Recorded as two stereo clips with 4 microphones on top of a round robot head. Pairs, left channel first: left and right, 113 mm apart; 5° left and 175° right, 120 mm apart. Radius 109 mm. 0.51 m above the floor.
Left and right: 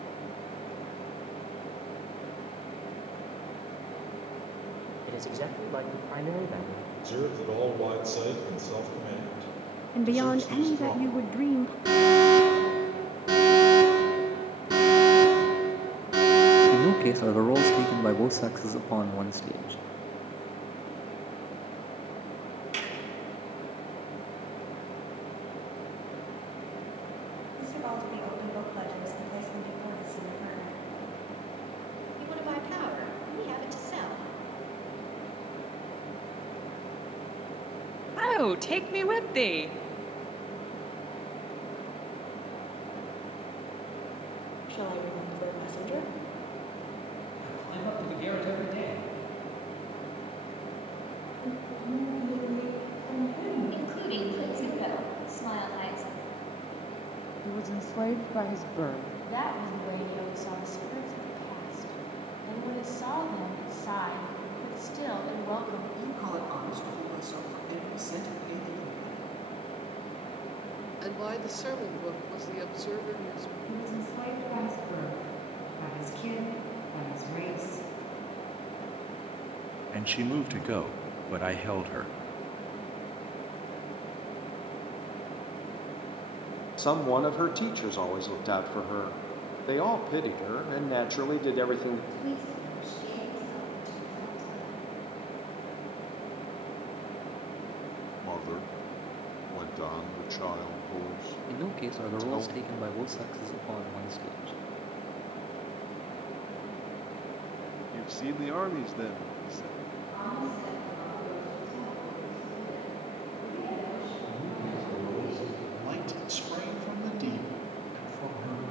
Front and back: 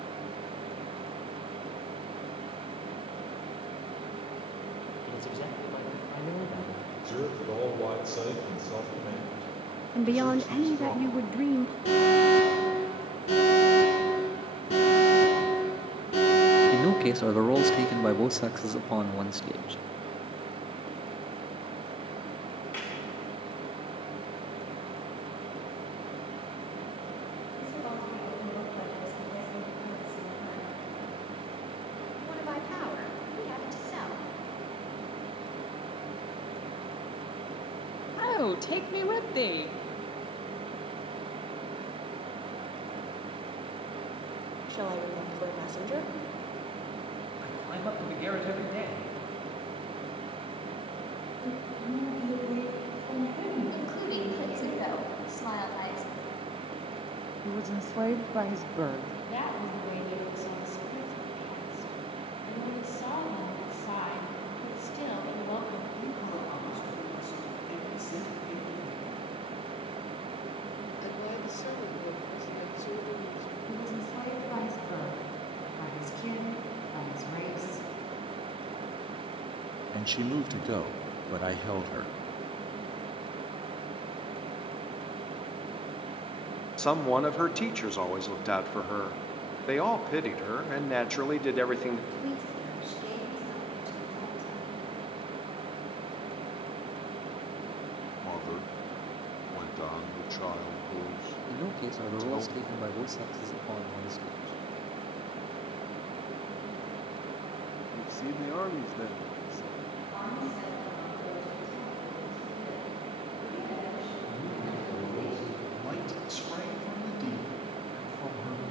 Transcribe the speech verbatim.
It is exactly like the primary method, observed with all wide sight and self-command. And beyond any that you would dream. In no case are the roles taken by both sexes upon one stage. Take me with thee. Shall I remain for a messenger? I climb up to the garret every day. Move you away from him. Including Crazy Phil, smiled Hyacinth. He was enslaved by his birth. That was the way Aeolus saw the spirits of the past. Everyone saw him and sighed, but still they welcomed him. Holocaust told us of what they sent him into the and why the sermon book was the observer wizard. He was enslaved by his birth, by his kin, by his race. And she moved to go, but I held her. Some one of her teachers always looked out for her. They all pitied her and naturally did everything. Weeks ago, she gave me something to reflect on. Mother, went on the child voice. In no case are the roles Tell taken by both sexes upon one stage. You've seen the armies then, he said. Armies had come up to go to the temple and stood. But we had no ship. Might sprang from the deep, and from her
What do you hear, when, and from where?
5.1 s a man speaking: 35° right, 2 m
7.0 s a man speaking: 90° right, 2.5 m
9.9 s a woman speaking: 135° left, 0.6 m
11.8 s an alarm: 35° right, 6.5 m
16.7 s a man speaking: 110° left, 0.8 m
22.7 s a clap: 70° right, 5 m
27.6 s a woman speaking: 45° right, 3.5 m
32.2 s a woman speaking: 80° right, 3 m
38.2 s a woman speaking: 5° left, 0.9 m
44.7 s a woman speaking: 135° left, 2 m
47.4 s a man speaking: 110° left, 3.5 m
51.4 s a woman speaking: 150° left, 4 m
53.7 s a woman speaking: 65° left, 4 m
57.4 s a woman speaking: 135° left, 0.9 m
59.2 s a woman speaking: 35° left, 4 m
66.0 s a man speaking: 35° right, 6 m
71.0 s a woman speaking: straight ahead, 1.9 m
73.7 s a woman speaking: 65° left, 5.5 m
79.9 s a man speaking: 155° right, 0.9 m
86.8 s a man speaking: 90° left, 1.2 m
92.1 s a woman speaking: 105° left, 9.5 m
98.2 s a man speaking: 50° left, 0.9 m
101.5 s a man speaking: 160° right, 1.0 m
107.9 s a man speaking: 15° right, 0.9 m
110.1 s a woman speaking: 95° left, 9.5 m
114.3 s a man speaking: 40° left, 9 m
115.7 s a man speaking: 85° right, 4 m